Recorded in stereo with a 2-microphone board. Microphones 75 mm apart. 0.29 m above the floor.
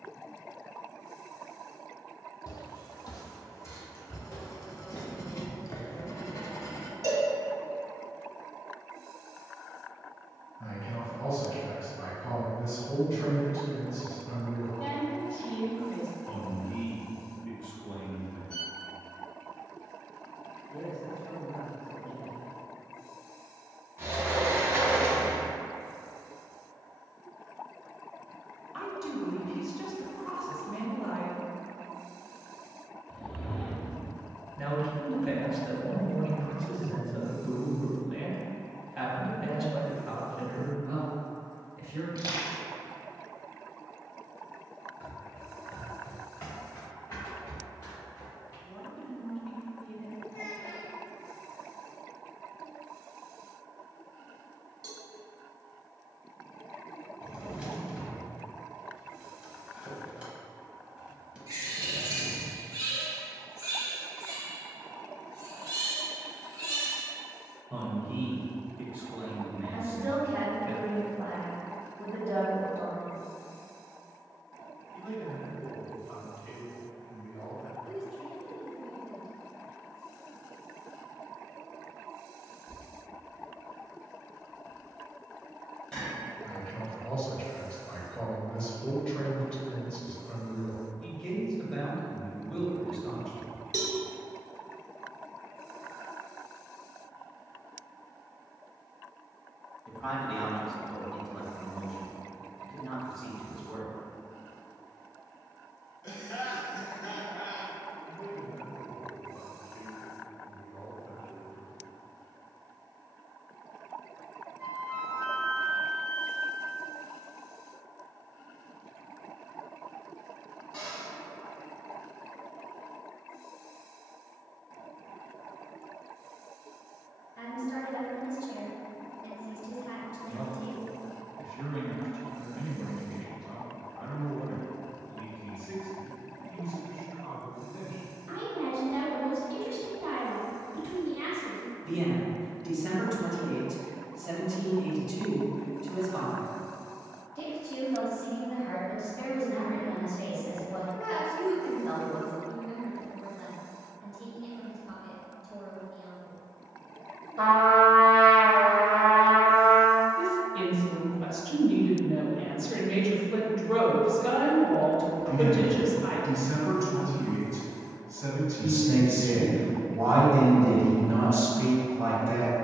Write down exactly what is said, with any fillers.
I can also confess my calling this whole training experience is unreal. Thank you, Christian. Indeed. Explain to me. Yes, let's run the graphics again. I do believe he's just a process manual liar. Now, it came to pass that one morning Princess Zenza of the Uruk land happened to pass by the cottage and heard, Well, if you're Why do you want me to pay them? Indeed. Explain to me. I still can't figure your plan with the double authority. He laid an envelope on the table, and we all had to He was watch it. trying to be weird. I can also attest my calling this whole training experience is unreal. He gazed about him in bewildered astonishment. Deprived of the object's authority to let it be in motion, he could not proceed to his work. He laid an envelope on the table, and we all had to watch it. Adam started up from his chair and seized his hat to leave the Well, table. if you're interested for any more indications, I'll try to roll with it. In eighteen sixty, he was at the Chicago convention. I imagine that one was interesting dialogue between the asses. Vienna, December twenty-eighth, seventeen eighty-two, to his father. Dave too felt a sinking of the heart, but despair was not written on his face as it was. Perhaps you can tell me once. He remembered the fourth letter, and taking it from his pocket, tore open the envelope. This insolent question needed no answer, and Major Flint drove skywall to a prodigious height. December twenty-eighth, seventeen eighty-two. The snake said, "Why then did he not speak like that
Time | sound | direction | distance
2.5 | footsteps | 55° left (ahead or behind) | 0.6 m
4.1 | writing | 50° left (ahead or behind) | 0.6 m
7.0 | a cowbell | 50° right (ahead or behind) | 1.2 m
10.6 | a man speaking | 45° left (ahead or behind) | 1.4 m
14.8 | a woman speaking | 20° left (ahead or behind) | 1.7 m
16.2 | a man speaking | 15° left (ahead or behind) | 1.7 m
18.5 | a violin | 15° left (ahead or behind) | 0.8 m
20.7 | a man speaking | 10° left (ahead or behind) | 1.8 m
24.0 | a sliding door | 30° right (ahead or behind) | 0.8 m
28.7 | a woman speaking | 5° right (ahead or behind) | 1.0 m
33.1 | a whoosh | 5° left (ahead or behind) | 0.5 m
34.6 | a man speaking | 5° right (ahead or behind) | 1.5 m
40.8 | a man speaking | 30° right (ahead or behind) | 1.4 m
42.1 | crushing | 65° right (ahead or behind) | 1.1 m
45.0 | running footsteps | 20° left (ahead or behind) | 1.2 m
48.6 | a woman speaking | centre (ahead or behind) | 1.3 m
50.3 | a child speaking | 35° left (ahead or behind) | 0.8 m
54.8 | a cowbell | 65° right (ahead or behind) | 0.7 m
57.2 | a drawer | 15° right (ahead or behind) | 0.9 m
61.5 | a bird | 55° right (ahead or behind) | 1.5 m
67.7 | a man speaking | 25° right (ahead or behind) | 1.0 m
69.7 | a woman speaking | 35° right (ahead or behind) | 1.5 m
74.9 | a man speaking | 20° left (ahead or behind) | 1.7 m
77.8 | a woman speaking | 5° right (ahead or behind) | 1.5 m
82.7 | knocking | 10° left (ahead or behind) | 1.2 m
86.4 | a man speaking | 15° left (ahead or behind) | 1.1 m
91.0 | a man speaking | 10° left (ahead or behind) | 1.0 m
93.7 | a cowbell | 55° right (ahead or behind) | 0.9 m
99.9 | a man speaking | centre (ahead or behind) | 1.7 m
106.0 | laughter | 45° left (ahead or behind) | 1.5 m
108.1 | a man speaking | 30° left (ahead or behind) | 1.2 m
114.6 | a flute | 25° right (ahead or behind) | 1.0 m
120.7 | a cupboard door | 10° left (ahead or behind) | 1.7 m
127.3 | a woman speaking | 50° left (ahead or behind) | 1.7 m
130.3 | a man speaking | 10° right (ahead or behind) | 1.3 m
135.1 | a man speaking | 35° left (ahead or behind) | 1.8 m
138.3 | a woman speaking | 35° right (ahead or behind) | 1.4 m
141.8 | a man speaking | 10° right (ahead or behind) | 1.5 m
147.3 | a woman speaking | 20° left (ahead or behind) | 1.2 m
150.9 | a woman speaking | 15° left (ahead or behind) | 1.2 m
152.5 | a woman speaking | centre (ahead or behind) | 0.9 m
157.4 | a trumpet | 85° right | 1.5 m
160.2 | a woman speaking | 5° left (ahead or behind) | 1.3 m
165.3 | a man speaking | 50° right (ahead or behind) | 1.3 m
168.6 | a man speaking | 35° right (ahead or behind) | 1.2 m